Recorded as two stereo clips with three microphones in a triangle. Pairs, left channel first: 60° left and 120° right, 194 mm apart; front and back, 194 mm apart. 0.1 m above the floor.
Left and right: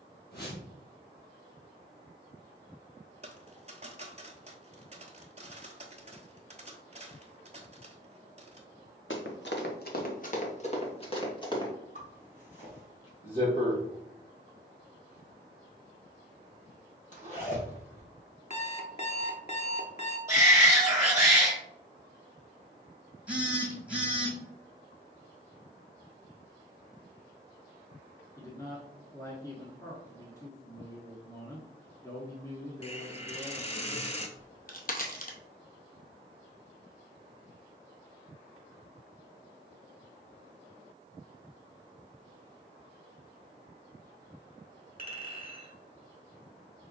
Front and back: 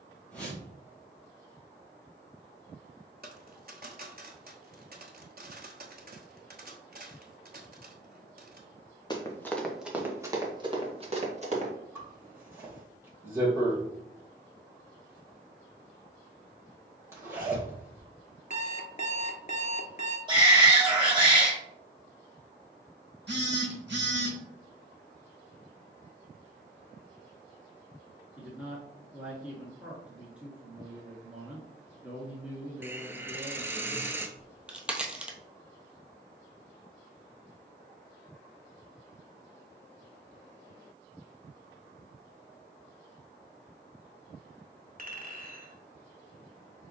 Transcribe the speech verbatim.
Zipper. He did not like even Park to be too familiar with Lana, though he knew there was a girl.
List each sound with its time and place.
0.3 s a whoosh: 85° left, 2 m
3.2 s a dropped coin: 165° right, 0.8 m
9.1 s running footsteps: 70° left, 1.4 m; by 11.7 s 130° left, 2.5 m
11.9 s a zipper: 105° left, 2.5 m
18.5 s an alarm clock: 25° left, 0.7 m
20.3 s a shout: 175° right, 1.4 m
23.3 s a phone buzzing: 155° left, 1.8 m
28.4 s a man speaking: 105° left, 1.2 m
32.8 s a hiss: 105° left, 0.6 m
34.4 s a crack: 95° left, 0.8 m
45.0 s a clink: 165° right, 1.3 m